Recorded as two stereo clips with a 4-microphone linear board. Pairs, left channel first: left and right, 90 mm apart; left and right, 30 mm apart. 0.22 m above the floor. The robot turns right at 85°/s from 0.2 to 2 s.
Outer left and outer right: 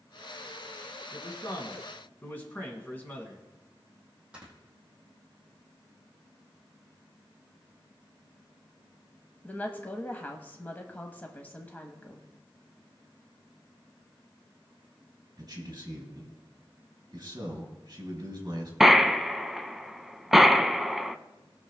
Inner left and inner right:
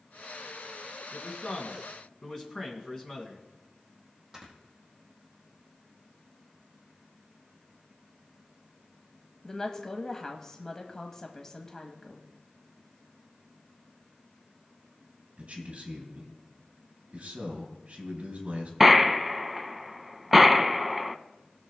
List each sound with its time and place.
1.1 s a man speaking: 80° left, 2.5 m; by 3.4 s 155° left, 2.5 m
4.3 s snoring: 10° right (ahead or behind), 4 m
9.4 s a woman speaking: 20° left (ahead or behind), 1.0 m
15.4 s a man speaking: 40° right (ahead or behind), 3.5 m
18.8 s a gunshot: 5° right (ahead or behind), 0.5 m